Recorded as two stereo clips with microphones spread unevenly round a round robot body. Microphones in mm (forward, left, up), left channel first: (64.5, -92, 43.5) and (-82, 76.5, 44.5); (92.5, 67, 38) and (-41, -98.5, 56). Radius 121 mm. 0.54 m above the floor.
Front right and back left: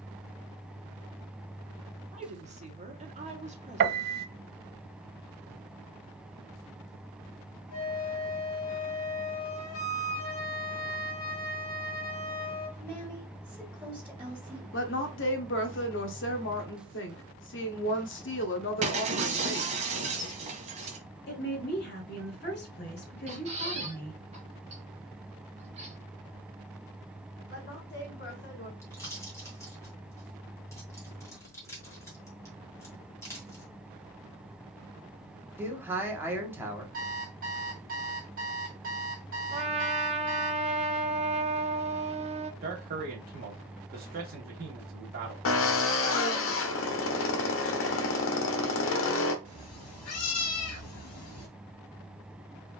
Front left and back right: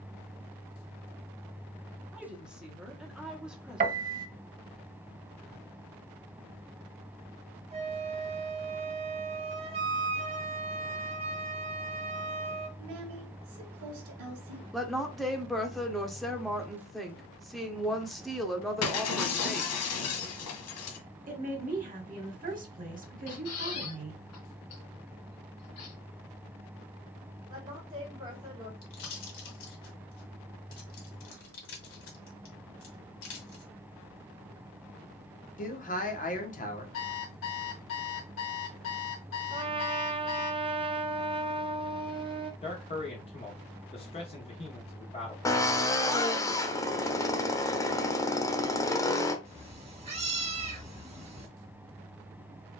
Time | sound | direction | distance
2.1 | a woman speaking | 140° left | 1.3 m
3.8 | a piano | 175° left | 0.7 m
7.7 | a flute | 65° right | 1.5 m
12.8 | a woman speaking | 150° right | 1.8 m
14.7 | a woman speaking | 35° right | 1.3 m
18.8 | breaking glass | 70° left | 1.3 m
21.3 | a woman speaking | 80° right | 2.5 m
23.3 | a squeak | 65° left | 2.5 m
27.5 | a woman speaking | 60° right | 1.8 m
28.8 | a pop | 30° left | 2.5 m
35.6 | a man speaking | 55° left | 1.4 m
36.9 | an alarm clock | 75° left | 2 m
39.5 | a trumpet | 175° left | 0.8 m
42.6 | a man speaking | 100° left | 1.1 m
45.5 | a drill | 25° right | 0.9 m
49.5 | a cat meowing | 70° right | 2.5 m